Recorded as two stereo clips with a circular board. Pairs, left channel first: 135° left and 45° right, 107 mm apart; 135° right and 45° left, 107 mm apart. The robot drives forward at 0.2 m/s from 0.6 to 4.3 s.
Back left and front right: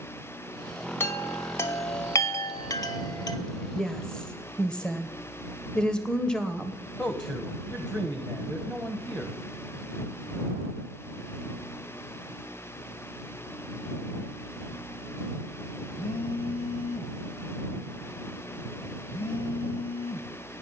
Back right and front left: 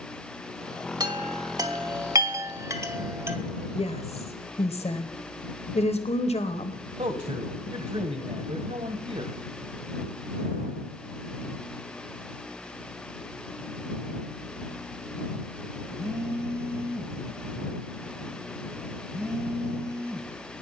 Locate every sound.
1.0 s a chime: 75° left, 1.6 m; by 3.4 s 100° left, 1.5 m
3.8 s a woman speaking: 140° right, 1.1 m
7.0 s a man speaking: 50° left, 1.5 m
15.9 s a phone buzzing: 105° left, 1.0 m